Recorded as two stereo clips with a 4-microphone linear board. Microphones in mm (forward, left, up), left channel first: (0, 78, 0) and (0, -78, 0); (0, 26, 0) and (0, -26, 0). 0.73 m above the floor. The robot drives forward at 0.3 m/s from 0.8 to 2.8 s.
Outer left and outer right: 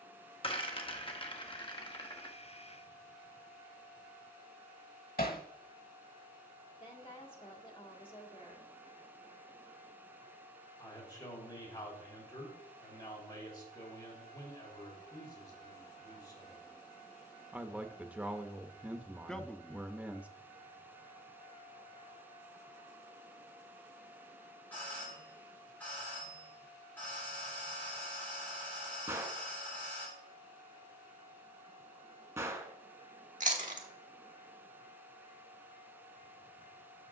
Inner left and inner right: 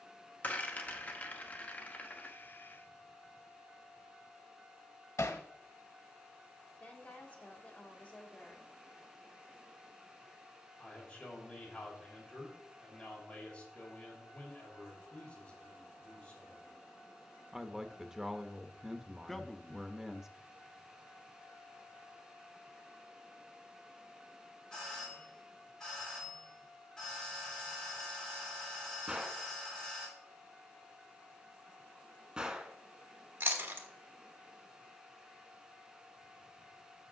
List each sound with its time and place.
0.4 s a rattle: 35° left (ahead or behind), 0.9 m; by 2.4 s 25° left (ahead or behind), 1.1 m
5.2 s hammering: 75° left (ahead or behind), 1.1 m
6.8 s a woman speaking: 35° left (ahead or behind), 1.5 m
10.8 s a man speaking: 30° left (ahead or behind), 3 m
17.5 s a man speaking: 10° right (ahead or behind), 0.6 m
19.3 s a man speaking: 5° left (ahead or behind), 0.6 m
24.7 s a doorbell: 10° left (ahead or behind), 5 m
29.1 s a gunshot: 20° right (ahead or behind), 0.9 m
33.4 s chewing: 50° right (ahead or behind), 1.2 m